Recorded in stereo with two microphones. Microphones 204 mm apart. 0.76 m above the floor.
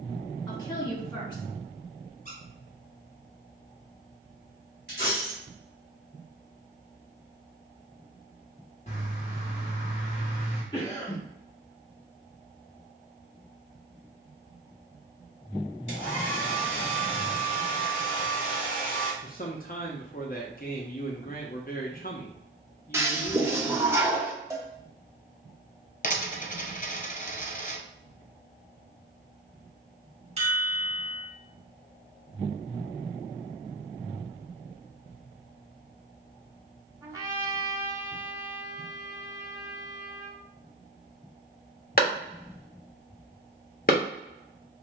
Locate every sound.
0.5 s a woman speaking: 20° left (ahead or behind), 2 m
2.2 s a squeak: 40° left (ahead or behind), 2 m
4.9 s a dropped coin: 55° left (ahead or behind), 2 m
8.9 s a bird: 35° left (ahead or behind), 1.8 m
10.7 s a cough: 20° left (ahead or behind), 1.5 m
15.9 s a hair dryer: 60° left (ahead or behind), 1.8 m
19.2 s a man speaking: 45° left (ahead or behind), 0.6 m
22.9 s a toilet flushing: 15° right (ahead or behind), 0.8 m
24.5 s a cowbell: 15° right (ahead or behind), 1.0 m
26.0 s a dropped coin: 40° left (ahead or behind), 0.9 m
30.4 s a chime: 30° right (ahead or behind), 1.2 m
37.0 s a trumpet: 15° right (ahead or behind), 1.0 m
42.0 s a clap: 45° left (ahead or behind), 1.1 m